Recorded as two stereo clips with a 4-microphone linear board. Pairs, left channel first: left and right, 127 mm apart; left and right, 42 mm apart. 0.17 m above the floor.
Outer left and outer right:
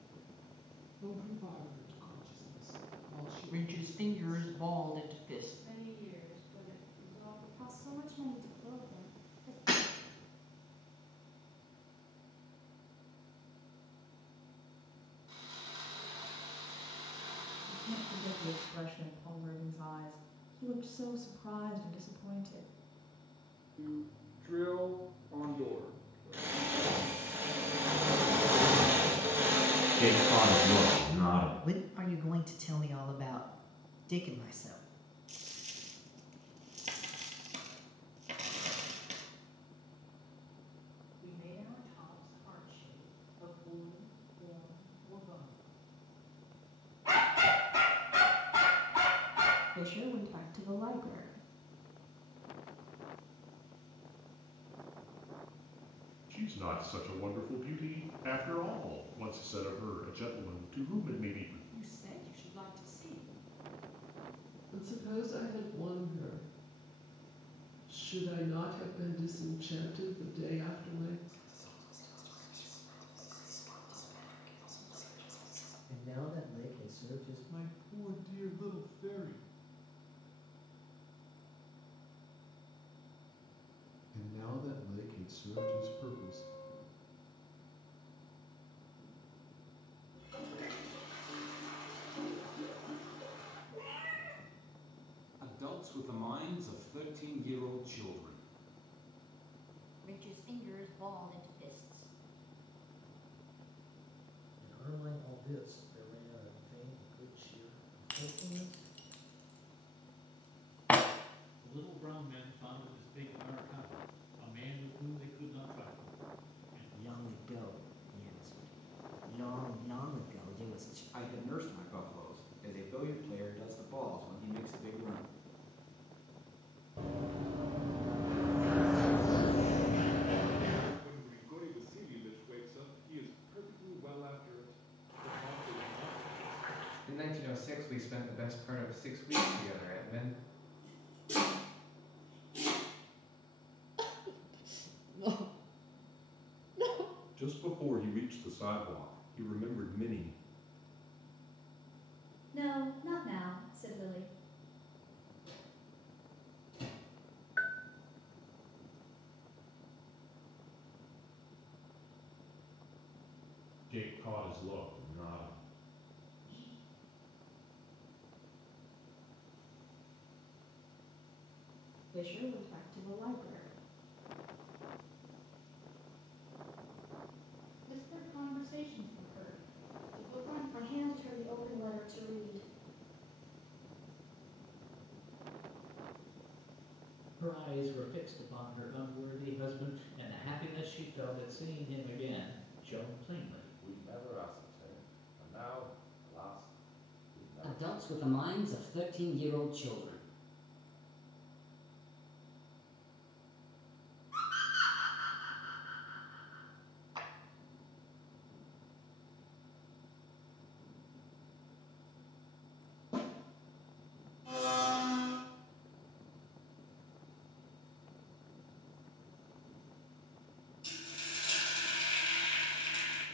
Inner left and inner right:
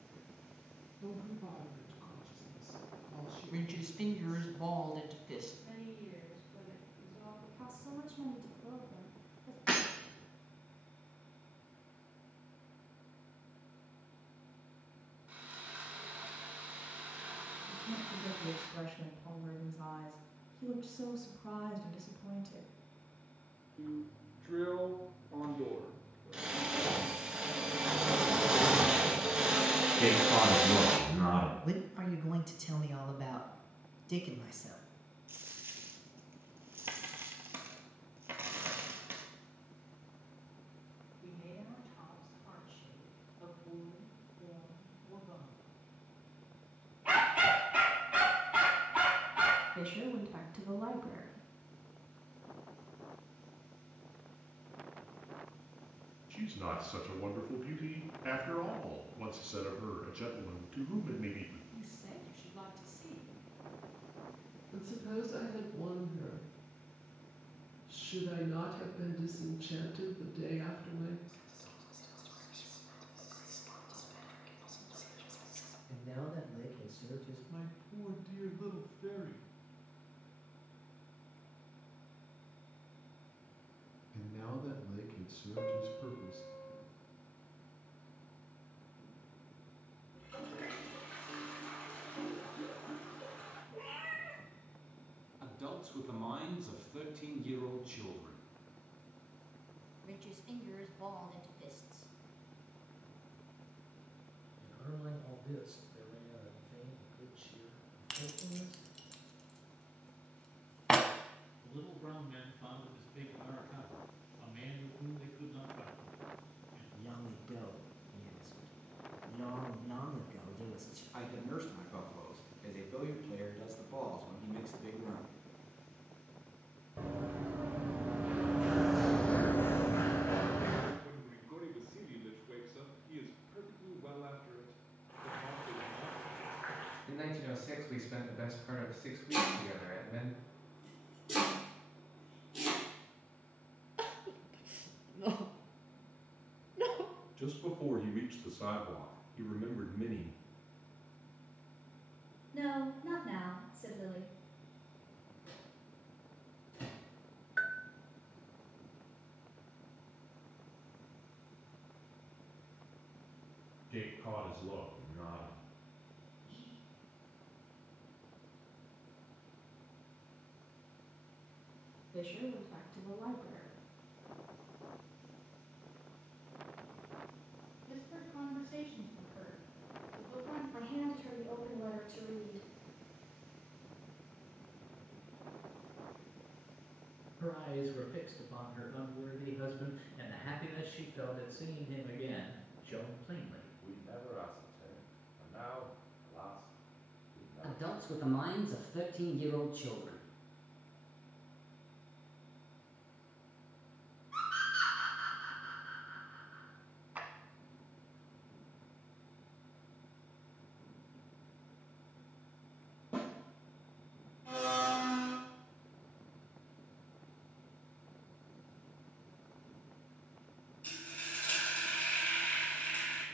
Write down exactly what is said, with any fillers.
Open fatherhood to consciousness, while she Richard's fingers balled into fists. Many years, but it was all it cost so much money to build them. I can't forget the expression in Paul Irving's eyes. He looked so surprised and disappointed. You drill on door. Jake thought his look was nodding. What are you going to tell me all about Dick and myself? We made our tops heart shape of wood, bone, or bone. Fisher went back to the library. She's not such a wonderful beauty after all, once said of her a gentleman to whom it may be. You said you should like to see. But suppose I had won her. Should I not have been disenchanted the day after my... And now that lake has served his... My poor dear little fairy. And now that lake had served his purpose. Adults with the minds of thirteen-year-old children. Richard's fingers balled into fists. And underlying all this, there ran out a vein of good cheer, of hopefulness. The little brown men found it was big Arakawa, a man with whom they could not trifle. And long ago, he answered. Long, long ago, there was... Ch- I had nursed my buffaloes, as a billiard player does the balls when he makes the big run. When Grigori Vasilievich wakes up, he is perfectly well after it. The talk is not... In nineteen oh six, we spent the best part of six weeks together, Edmund. No. No. Just before he reached the sidewalk, he remembered Minnie. No, not now, said Lily. Jake caught his look and nodded. Fisher went back to the library. Whispered conversations were heard. People went. I handed her the open letter to read. Her eyes were fixed upon her unworthy husband, and the happiness she felt at seeing him again shone plainly. We never ascertained, and now, alas, we never... Adults with the minds of thirteen-year-old children.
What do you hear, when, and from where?
1.0 s a woman speaking: centre (ahead or behind), 1.5 m
3.5 s a woman speaking: 15° right (ahead or behind), 1.0 m
5.6 s a woman speaking: 10° left (ahead or behind), 2.5 m
7.4 s a woman speaking: 25° right (ahead or behind), 1.1 m
9.7 s breaking glass: 30° left (ahead or behind), 4 m
15.3 s sawing: 35° right (ahead or behind), 1.4 m
17.7 s a woman speaking: 10° left (ahead or behind), 1.8 m
23.8 s a drill: 20° right (ahead or behind), 0.9 m
30.0 s a man speaking: 10° left (ahead or behind), 1.5 m
31.6 s a man speaking: 10° left (ahead or behind), 1.1 m
35.3 s a dropped coin: 75° right (ahead or behind), 0.7 m
41.2 s a woman speaking: 20° left (ahead or behind), 3.5 m
47.0 s a dog barking: 30° right (ahead or behind), 2.0 m
49.8 s a woman speaking: 30° right (ahead or behind), 1.1 m
56.3 s a man speaking: 15° right (ahead or behind), 1.2 m
61.7 s a woman speaking: 5° left (ahead or behind), 1.7 m
64.7 s a woman speaking: 20° left (ahead or behind), 1.6 m
71.3 s whispering: 20° left (ahead or behind), 1.2 m
75.9 s a man speaking: 20° left (ahead or behind), 3.5 m
77.5 s a man speaking: 30° left (ahead or behind), 1.5 m
84.1 s a man speaking: 30° left (ahead or behind), 1.4 m
85.6 s a piano: 45° left (ahead or behind), 0.6 m
90.1 s a toilet flushing: 35° left (ahead or behind), 1.4 m
93.7 s a cat meowing: 30° left (ahead or behind), 2 m
95.4 s a man speaking: 25° right (ahead or behind), 1.4 m
100.0 s a woman speaking: 15° right (ahead or behind), 1.1 m
104.6 s a man speaking: 15° right (ahead or behind), 1.9 m
108.1 s keys jangling: 15° left (ahead or behind), 0.7 m
111.6 s a man speaking: 10° right (ahead or behind), 3 m
116.9 s a man speaking: centre (ahead or behind), 1.0 m
121.1 s a man speaking: 15° left (ahead or behind), 1.5 m
127.0 s running footsteps: 45° right (ahead or behind), 1.8 m; by 130.9 s 75° left (ahead or behind), 1.3 m
131.0 s a man speaking: 25° right (ahead or behind), 2 m
135.1 s boiling: 45° left (ahead or behind), 2.5 m
137.1 s a man speaking: 5° left (ahead or behind), 2.5 m
139.3 s chopping: 10° left (ahead or behind), 3.5 m
144.0 s crying: 40° right (ahead or behind), 0.5 m
147.4 s a man speaking: 5° left (ahead or behind), 3 m
152.5 s a woman speaking: 25° left (ahead or behind), 3 m
155.5 s a microwave: 45° left (ahead or behind), 2 m
157.6 s a bell: 20° left (ahead or behind), 0.5 m
163.9 s a man speaking: 60° left (ahead or behind), 3 m
166.5 s whispering: 20° left (ahead or behind), 1.4 m
172.1 s a woman speaking: 30° left (ahead or behind), 4 m
177.9 s a woman speaking: 35° left (ahead or behind), 3 m
180.7 s a woman speaking: 25° left (ahead or behind), 3 m
187.4 s a man speaking: 55° left (ahead or behind), 2.5 m
193.8 s a man speaking: 45° left (ahead or behind), 4 m
197.6 s a man speaking: 50° left (ahead or behind), 2 m
204.3 s a scream: 20° left (ahead or behind), 3 m
207.2 s a clap: 35° right (ahead or behind), 1.1 m
213.1 s a snare drum: 35° left (ahead or behind), 3.5 m
214.4 s a blender: 50° left (ahead or behind), 2.5 m
220.8 s frying: 40° left (ahead or behind), 1.3 m